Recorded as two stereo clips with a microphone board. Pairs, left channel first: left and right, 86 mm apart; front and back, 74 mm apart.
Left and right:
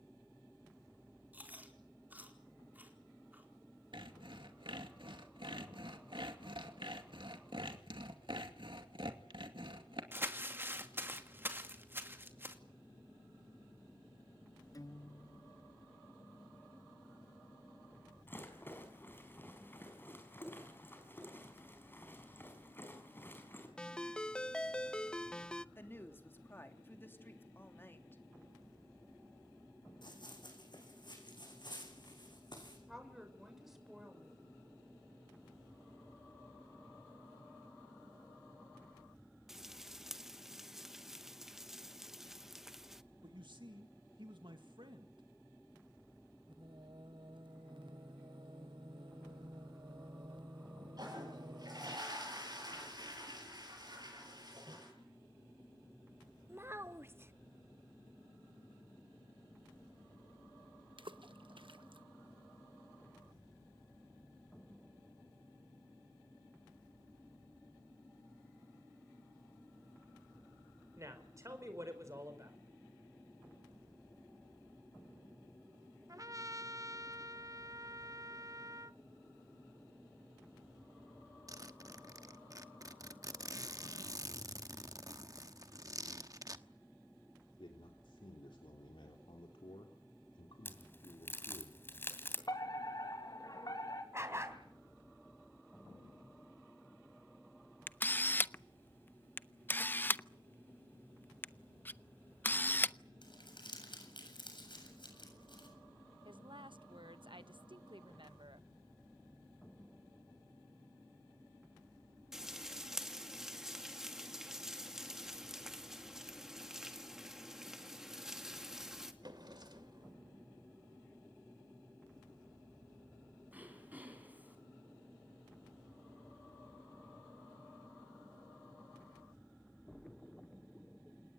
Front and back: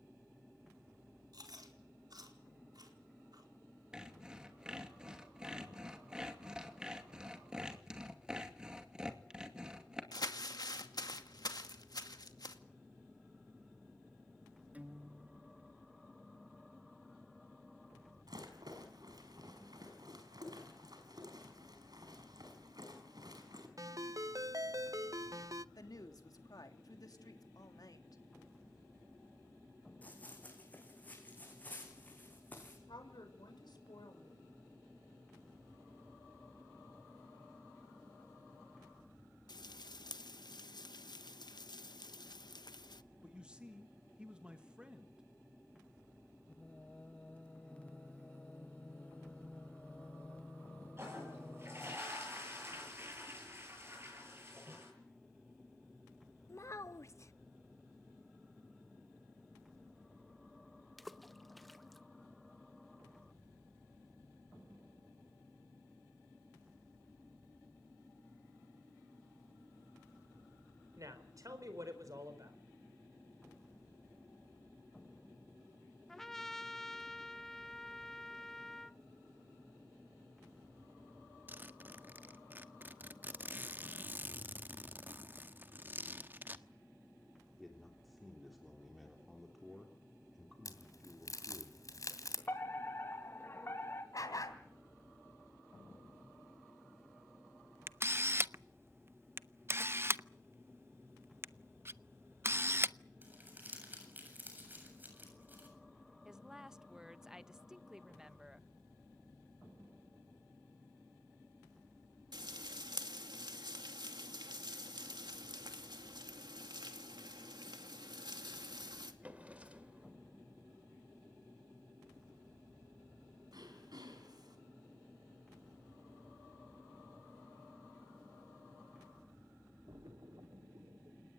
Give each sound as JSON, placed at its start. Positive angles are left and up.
{"t": 1.3, "sound": "chewing", "azimuth_deg": -160, "distance_m": 4.5}
{"t": 3.9, "sound": "sawing", "azimuth_deg": -105, "distance_m": 2.5}
{"t": 10.1, "sound": "crumpling", "azimuth_deg": -25, "distance_m": 2.5}
{"t": 14.7, "sound": "a guitar", "azimuth_deg": 115, "distance_m": 0.6}
{"t": 18.3, "sound": "a rattle", "azimuth_deg": 155, "distance_m": 5.5}
{"t": 23.8, "sound": "a ringtone", "azimuth_deg": 165, "distance_m": 0.6}
{"t": 25.8, "sound": "a woman speaking", "azimuth_deg": 25, "distance_m": 3.0}
{"t": 30.0, "sound": "running footsteps", "azimuth_deg": 65, "distance_m": 5.5}
{"t": 32.9, "sound": "a woman speaking", "azimuth_deg": -5, "distance_m": 6.0}
{"t": 39.5, "sound": "frying", "azimuth_deg": -5, "distance_m": 0.9}
{"t": 43.2, "sound": "a man speaking", "azimuth_deg": -105, "distance_m": 2.0}
{"t": 46.5, "sound": "singing", "azimuth_deg": -75, "distance_m": 0.8}
{"t": 51.0, "sound": "a toilet flushing", "azimuth_deg": -125, "distance_m": 7.5}
{"t": 56.5, "sound": "a child speaking", "azimuth_deg": -35, "distance_m": 0.7}
{"t": 61.0, "sound": "a splash", "azimuth_deg": -90, "distance_m": 1.0}
{"t": 71.0, "sound": "a woman speaking", "azimuth_deg": -145, "distance_m": 4.0}
{"t": 76.1, "sound": "a trumpet", "azimuth_deg": -85, "distance_m": 0.6}
{"t": 81.5, "sound": "a zipper", "azimuth_deg": -125, "distance_m": 1.1}
{"t": 87.6, "sound": "a man speaking", "azimuth_deg": 90, "distance_m": 3.5}
{"t": 90.7, "sound": "a crack", "azimuth_deg": 30, "distance_m": 2.5}
{"t": 92.5, "sound": "a fire alarm", "azimuth_deg": 55, "distance_m": 3.5}
{"t": 94.1, "sound": "a dog barking", "azimuth_deg": -35, "distance_m": 3.0}
{"t": 97.9, "sound": "a camera shutter", "azimuth_deg": 145, "distance_m": 0.5}
{"t": 103.2, "sound": "crumpling", "azimuth_deg": 115, "distance_m": 7.5}
{"t": 106.2, "sound": "a woman speaking", "azimuth_deg": -100, "distance_m": 1.0}
{"t": 112.3, "sound": "frying", "azimuth_deg": -175, "distance_m": 2.5}
{"t": 119.2, "sound": "a drawer", "azimuth_deg": -110, "distance_m": 1.9}
{"t": 123.5, "sound": "throat clearing", "azimuth_deg": -160, "distance_m": 4.5}
{"t": 129.9, "sound": "a splash", "azimuth_deg": 175, "distance_m": 0.8}